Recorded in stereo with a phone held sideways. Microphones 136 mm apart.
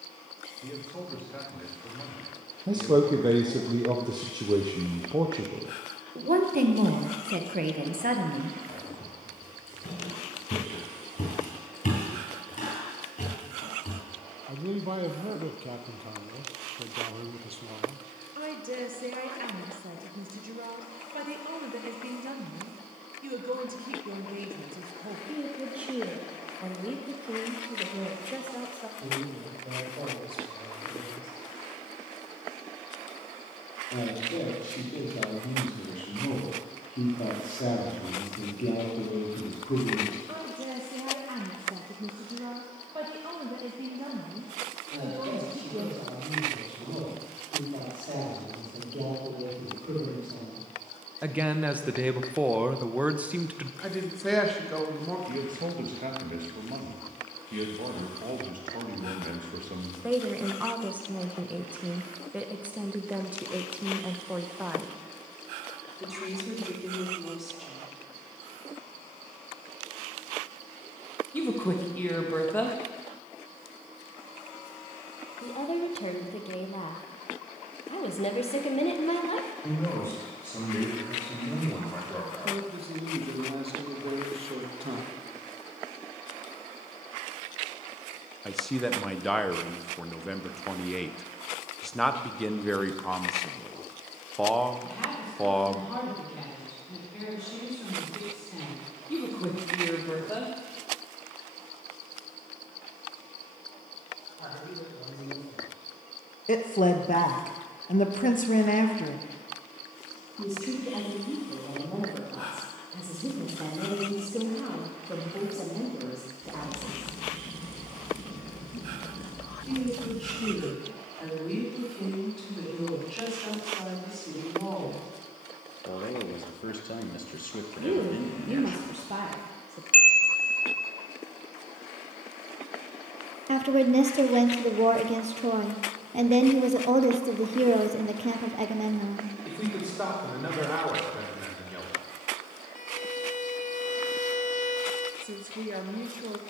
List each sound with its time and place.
0.6 s a man speaking: 15° left (ahead or behind), 3.5 m
2.7 s a man speaking: 30° right (ahead or behind), 0.8 m
6.2 s a woman speaking: 85° right, 1.3 m
8.7 s a squeak: 70° left (ahead or behind), 3.5 m
14.5 s a man speaking: 45° right (ahead or behind), 0.9 m
18.4 s a woman speaking: 80° right, 1.3 m
25.3 s a woman speaking: 10° right (ahead or behind), 1.7 m
29.0 s a man speaking: 40° right (ahead or behind), 4 m
33.9 s a man speaking: 65° left (ahead or behind), 3 m
40.3 s a woman speaking: 35° right (ahead or behind), 1.3 m
44.9 s a man speaking: 70° right (ahead or behind), 4 m
51.2 s a man speaking: 10° right (ahead or behind), 0.8 m
53.8 s a woman speaking: centre (ahead or behind), 1.7 m
55.3 s a man speaking: 70° right (ahead or behind), 1.8 m
60.0 s a woman speaking: 10° right (ahead or behind), 1.2 m
66.0 s a woman speaking: 5° right (ahead or behind), 2.5 m
71.3 s a woman speaking: 15° left (ahead or behind), 1.4 m
75.4 s a woman speaking: 45° left (ahead or behind), 1.2 m
79.6 s a man speaking: 15° left (ahead or behind), 4 m
82.4 s a man speaking: 45° right (ahead or behind), 1.9 m
88.5 s a man speaking: centre (ahead or behind), 0.8 m
94.8 s a woman speaking: 5° left (ahead or behind), 4.5 m
99.1 s a woman speaking: 15° left (ahead or behind), 3 m
104.4 s a man speaking: 70° left (ahead or behind), 5.5 m
106.5 s a woman speaking: 70° left (ahead or behind), 1.1 m
110.4 s a woman speaking: 5° left (ahead or behind), 2.5 m
116.4 s a crack: 80° left, 1.6 m
119.7 s a woman speaking: 5° left (ahead or behind), 5 m
125.8 s a man speaking: 75° left (ahead or behind), 1.2 m
127.8 s a woman speaking: 55° right (ahead or behind), 1.0 m
129.9 s a chime: 70° left (ahead or behind), 0.7 m
133.5 s a woman speaking: 55° right (ahead or behind), 0.9 m
139.4 s a man speaking: 10° right (ahead or behind), 3.5 m
142.8 s a violin: 60° left (ahead or behind), 0.5 m
145.2 s a woman speaking: 75° right (ahead or behind), 1.1 m